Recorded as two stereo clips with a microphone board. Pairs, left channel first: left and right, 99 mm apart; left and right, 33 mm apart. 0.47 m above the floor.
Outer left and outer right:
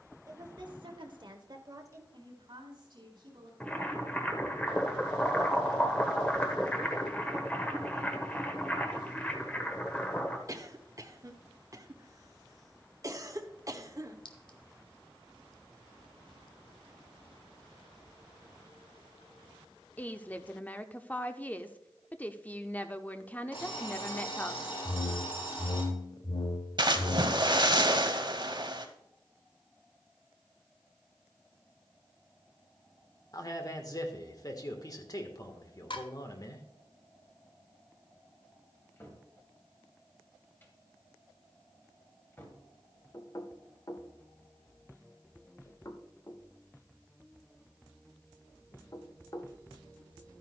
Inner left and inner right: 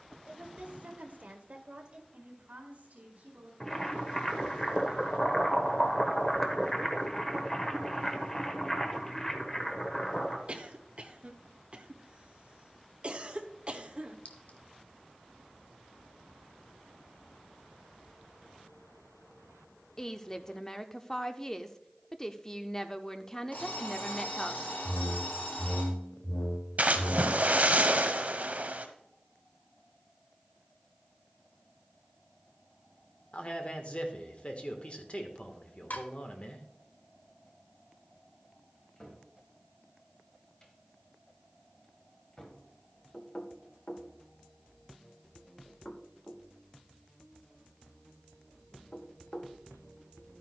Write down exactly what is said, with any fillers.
It was this circumstance that brought in Henry promised to keep a lookout. He's lived in America five years, but if you never were in Canada and never met us. I'll have Aunt Zippy fetch you a piece of tater pone if you'll hold on a minute.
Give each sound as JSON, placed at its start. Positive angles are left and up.
{"t": 0.3, "sound": "a woman speaking", "side_deg": -45, "distance_m": 1.6}
{"t": 2.1, "sound": "a woman speaking", "side_deg": -55, "distance_m": 4.0}
{"t": 3.6, "sound": "boiling", "side_deg": 15, "distance_m": 1.3}
{"t": 10.5, "sound": "a cough", "side_deg": -35, "distance_m": 1.0}
{"t": 14.2, "sound": "a clink", "side_deg": 55, "distance_m": 1.3}
{"t": 20.0, "sound": "a woman speaking", "side_deg": 15, "distance_m": 0.7}
{"t": 23.5, "sound": "an alarm clock", "side_deg": 75, "distance_m": 5.0}
{"t": 24.9, "sound": "a whoosh", "side_deg": 55, "distance_m": 0.5}
{"t": 26.8, "sound": "a splash", "side_deg": -50, "distance_m": 1.0}
{"t": 33.3, "sound": "a man speaking", "side_deg": 40, "distance_m": 1.5}
{"t": 35.9, "sound": "dishes clattering", "side_deg": 60, "distance_m": 1.0}
{"t": 38.8, "sound": "a cupboard door", "side_deg": 25, "distance_m": 2.0}
{"t": 43.1, "sound": "knocking", "side_deg": 40, "distance_m": 0.9}